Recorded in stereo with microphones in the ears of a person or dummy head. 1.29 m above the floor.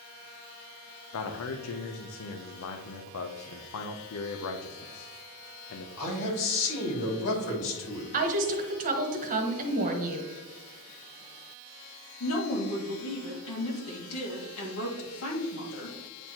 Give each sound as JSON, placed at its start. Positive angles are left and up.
{"t": 1.1, "sound": "a man speaking", "side_deg": 85, "distance_m": 0.7}
{"t": 6.0, "sound": "a man speaking", "side_deg": 70, "distance_m": 2.5}
{"t": 8.1, "sound": "a woman speaking", "side_deg": -45, "distance_m": 1.2}
{"t": 12.2, "sound": "a woman speaking", "side_deg": 80, "distance_m": 2.0}